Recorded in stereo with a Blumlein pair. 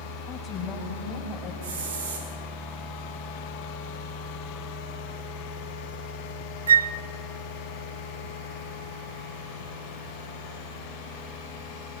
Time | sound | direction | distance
0.3 | a woman speaking | 25° left | 8.5 m
1.6 | a hiss | 55° right | 9 m
6.7 | a flute | 70° right | 0.7 m